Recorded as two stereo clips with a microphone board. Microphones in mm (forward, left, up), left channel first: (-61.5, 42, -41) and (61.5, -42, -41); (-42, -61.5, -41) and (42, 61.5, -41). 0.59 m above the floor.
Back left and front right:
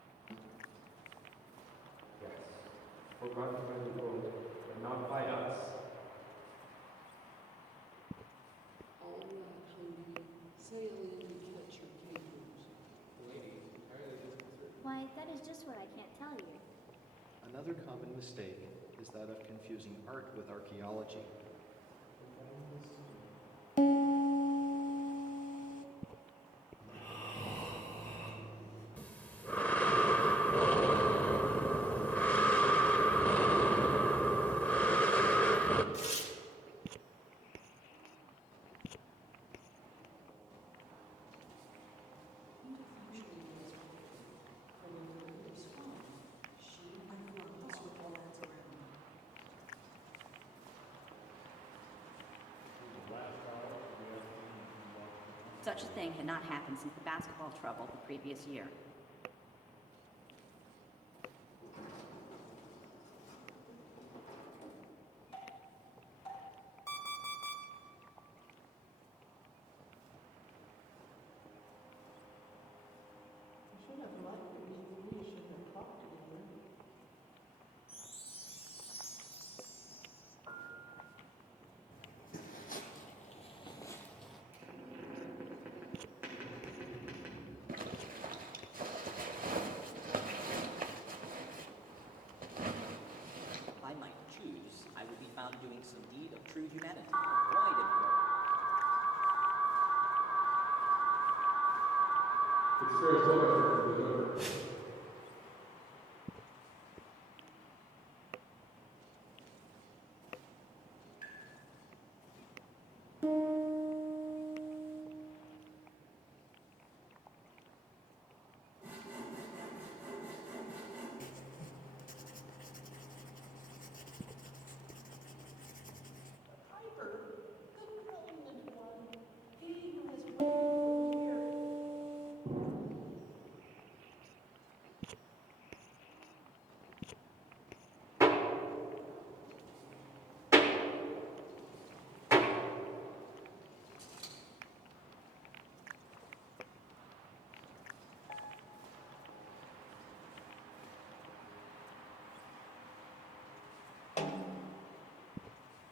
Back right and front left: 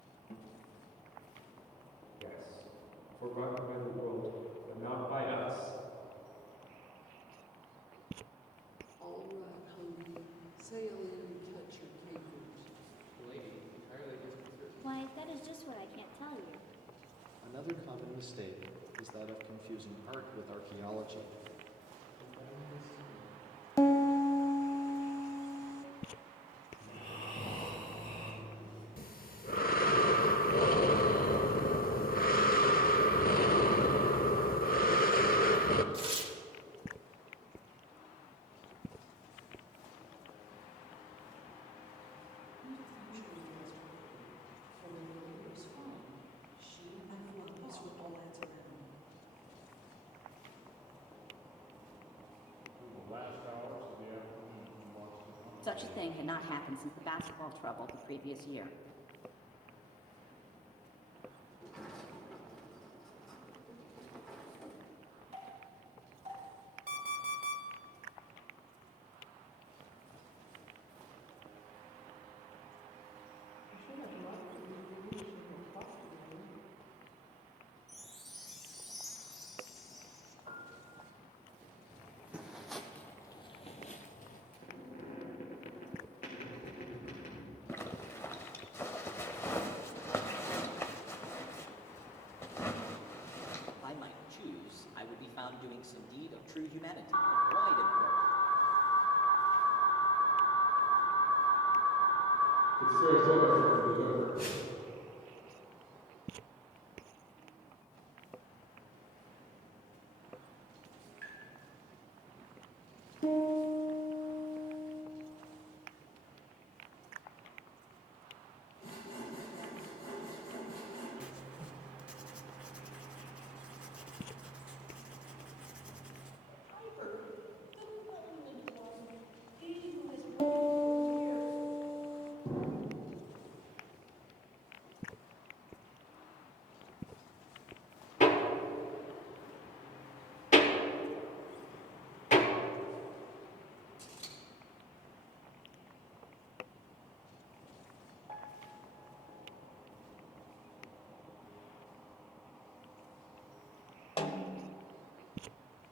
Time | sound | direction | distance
0.3 | a guitar | 135° right | 2 m
2.2 | a man speaking | 110° right | 5 m
9.0 | a woman speaking | 65° right | 1.8 m
13.2 | a man speaking | 75° right | 5.5 m
14.8 | a woman speaking | 160° right | 0.9 m
17.4 | a man speaking | 35° left | 1.2 m
22.2 | a man speaking | 170° left | 5.5 m
23.8 | a piano | 170° left | 0.7 m
26.8 | snoring | 145° right | 4 m
29.0 | breathing | 135° right | 0.6 m
35.9 | tearing paper | 105° left | 1.1 m
42.6 | a woman speaking | straight ahead | 2 m
47.1 | a woman speaking | 145° right | 3.5 m
52.8 | a man speaking | 115° left | 2 m
55.6 | a woman speaking | 125° right | 0.8 m
61.5 | a sliding door | 150° left | 1.8 m
65.3 | dripping | 95° left | 5.5 m
66.9 | an alarm clock | 75° left | 1.8 m
73.7 | a woman speaking | 165° right | 3 m
77.9 | a chime | 145° left | 0.8 m
80.5 | a piano | 20° left | 2.5 m
81.9 | footsteps | 130° left | 2 m
84.5 | a squeak | 110° right | 4.5 m
87.7 | a zipper | 50° right | 0.8 m
93.8 | a man speaking | 85° right | 1.0 m
97.1 | an alarm | 110° right | 2 m
102.8 | a man speaking | 150° right | 4.5 m
104.3 | a whoosh | 125° right | 2.5 m
111.2 | tapping | 155° left | 4 m
113.2 | a piano | 110° right | 1.9 m
118.8 | sawing | 110° right | 4 m
121.2 | writing | 135° left | 0.6 m
126.5 | a woman speaking | 155° right | 3.5 m
130.4 | a piano | 75° right | 1.4 m
132.4 | an explosion | 75° right | 3.5 m
138.2 | hammering | 100° right | 1.1 m
144.0 | scissors | 95° right | 3 m
148.3 | a piano | 110° left | 0.9 m
154.2 | a snare drum | 175° right | 0.9 m